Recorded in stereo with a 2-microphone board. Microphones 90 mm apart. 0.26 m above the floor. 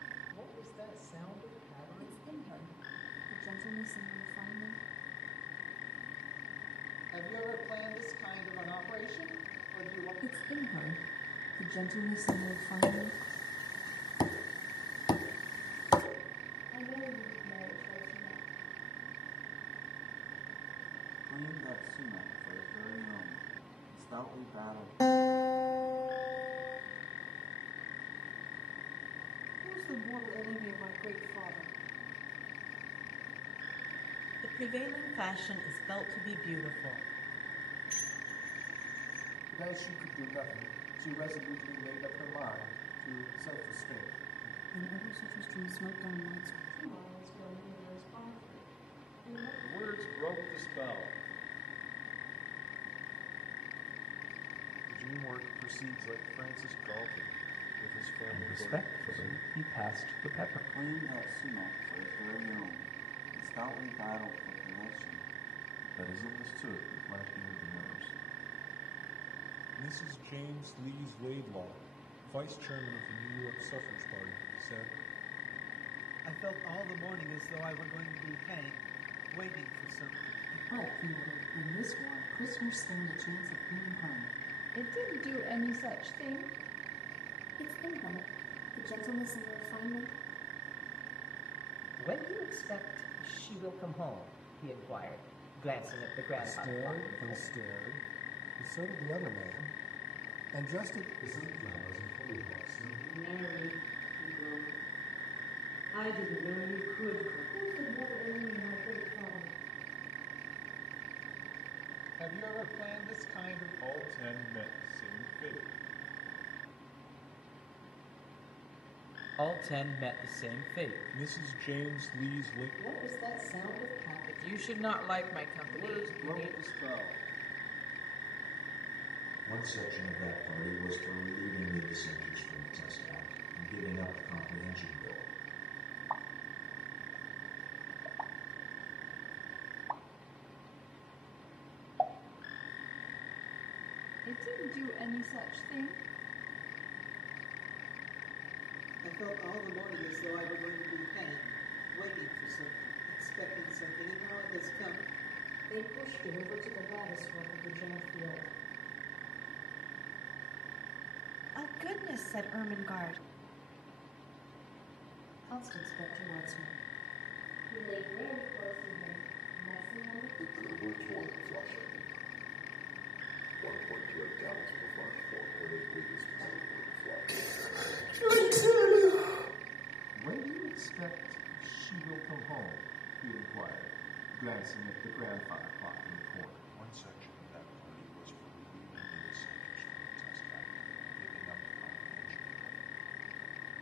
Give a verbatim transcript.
What was that sound of pattering? It's inward. The gentleness and the refinement. Have you ever planned this kind of an operation? Or do you want... It's inward. The gentleness and the refinement. I know you know sumac. Claim that sumac for his very own. Stoutly battled. Who's the mortal enemy of my great father? The prevailing fashion is felt to be beautiful. But as she could do nothing, she resolutely made up her mind to self-restraint. Whenever Sir Tristram smoked on lights, two miles from England's Barford. The words broke the spell. The dream work proceeds like Francis Galton with his family. Respectfully, he passed the pepper. Claimed that sumac for his very own, and stoutly battled for possession. That is understood with lacking of the nerves. Missus James Lees Laidlaw, vice chairman of the New York Suffrage Party, said, I felt all the morning as though I were going to be hanged, waiting for something. But, he added, in this war, prisoners stand a chance of being hung. It didn't do any such thing. It's inward, the gentleness and the refinement. When do you expect she will come home? He inquired, glancing at the grandfather. Stared and stared, and so did the other man. And just at the sunflowers and hollyhocks. Mary, he groaned. I didn't know you could. Who's the mortal enemy of my great father? Have you ever planned this kind of... All ten met the same fate. All ten met the same fate. Missus James Lees Laidlaw. What was that sound of cat? If you should not like my company, words broke the spell. One section of that party was for relieving the dissenters from the Test Act and giving up the Comprehension Bill. It didn't do any such thing. I felt all the morning as though I were going to be hanged, waiting for something, expecting something, and now it has come. They pushed it over to the lattice work of the Jan Field. Oh, goodness, said Ermengarde. Constance bent towards her. He lay very close to him, messing on it. The deliberate toilet flush, I think. One point to right down its profound form, where they biggest When do you expect she will come home? He inquired, glancing at the grandfather clock in the corner. One section of that party was for relieving the dissenters from the Test Act, giving up the Comprehension.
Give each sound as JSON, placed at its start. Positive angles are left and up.
{"t": 0.3, "sound": "a woman speaking", "side_deg": 20, "distance_m": 6.0}
{"t": 2.0, "sound": "a woman speaking", "side_deg": -40, "distance_m": 2.0}
{"t": 7.1, "sound": "a woman speaking", "side_deg": 55, "distance_m": 3.0}
{"t": 10.2, "sound": "a woman speaking", "side_deg": 55, "distance_m": 2.5}
{"t": 12.3, "sound": "tapping", "side_deg": 50, "distance_m": 0.8}
{"t": 16.7, "sound": "a woman speaking", "side_deg": 30, "distance_m": 9.5}
{"t": 21.2, "sound": "a man speaking", "side_deg": -55, "distance_m": 2.0}
{"t": 25.0, "sound": "a guitar", "side_deg": 40, "distance_m": 0.7}
{"t": 29.6, "sound": "a woman speaking", "side_deg": -20, "distance_m": 2.5}
{"t": 34.4, "sound": "a woman speaking", "side_deg": 0, "distance_m": 1.1}
{"t": 37.9, "sound": "dishes clattering", "side_deg": 75, "distance_m": 4.5}
{"t": 39.5, "sound": "a man speaking", "side_deg": 45, "distance_m": 2.0}
{"t": 44.7, "sound": "a woman speaking", "side_deg": 45, "distance_m": 2.5}
{"t": 46.7, "sound": "a woman speaking", "side_deg": 35, "distance_m": 5.0}
{"t": 49.6, "sound": "a man speaking", "side_deg": 15, "distance_m": 1.6}
{"t": 54.9, "sound": "a man speaking", "side_deg": 15, "distance_m": 0.9}
{"t": 58.3, "sound": "a man speaking", "side_deg": 5, "distance_m": 1.0}
{"t": 60.7, "sound": "a man speaking", "side_deg": -50, "distance_m": 1.7}
{"t": 66.0, "sound": "a man speaking", "side_deg": 15, "distance_m": 1.6}
{"t": 69.8, "sound": "a man speaking", "side_deg": -30, "distance_m": 1.3}
{"t": 76.2, "sound": "a man speaking", "side_deg": 25, "distance_m": 1.0}
{"t": 80.7, "sound": "a woman speaking", "side_deg": 40, "distance_m": 2.5}
{"t": 84.8, "sound": "a woman speaking", "side_deg": -5, "distance_m": 1.5}
{"t": 87.6, "sound": "a woman speaking", "side_deg": 60, "distance_m": 3.0}
{"t": 92.0, "sound": "a man speaking", "side_deg": 15, "distance_m": 1.2}
{"t": 96.4, "sound": "a man speaking", "side_deg": -30, "distance_m": 1.3}
{"t": 101.2, "sound": "a man speaking", "side_deg": 50, "distance_m": 3.5}
{"t": 103.0, "sound": "a woman speaking", "side_deg": 10, "distance_m": 7.0}
{"t": 107.5, "sound": "a woman speaking", "side_deg": 20, "distance_m": 5.5}
{"t": 112.2, "sound": "a woman speaking", "side_deg": -5, "distance_m": 1.3}
{"t": 113.8, "sound": "a man speaking", "side_deg": 15, "distance_m": 1.6}
{"t": 119.4, "sound": "a man speaking", "side_deg": 5, "distance_m": 0.9}
{"t": 121.1, "sound": "a man speaking", "side_deg": 20, "distance_m": 0.9}
{"t": 122.8, "sound": "a woman speaking", "side_deg": 75, "distance_m": 5.5}
{"t": 124.3, "sound": "a woman speaking", "side_deg": 0, "distance_m": 1.4}
{"t": 125.7, "sound": "a man speaking", "side_deg": -50, "distance_m": 2.5}
{"t": 129.4, "sound": "a man speaking", "side_deg": 60, "distance_m": 7.5}
{"t": 136.1, "sound": "a pop", "side_deg": -25, "distance_m": 0.9}
{"t": 144.2, "sound": "a woman speaking", "side_deg": -20, "distance_m": 2.0}
{"t": 149.0, "sound": "a man speaking", "side_deg": 45, "distance_m": 4.0}
{"t": 155.7, "sound": "a woman speaking", "side_deg": 40, "distance_m": 6.5}
{"t": 161.6, "sound": "a woman speaking", "side_deg": 0, "distance_m": 1.6}
{"t": 165.5, "sound": "a woman speaking", "side_deg": 45, "distance_m": 2.5}
{"t": 167.7, "sound": "a woman speaking", "side_deg": 40, "distance_m": 10.0}
{"t": 170.4, "sound": "a toilet flushing", "side_deg": 55, "distance_m": 3.0}
{"t": 177.3, "sound": "a sneeze", "side_deg": -45, "distance_m": 5.0}
{"t": 180.2, "sound": "a man speaking", "side_deg": -50, "distance_m": 2.0}
{"t": 186.7, "sound": "a man speaking", "side_deg": 15, "distance_m": 1.9}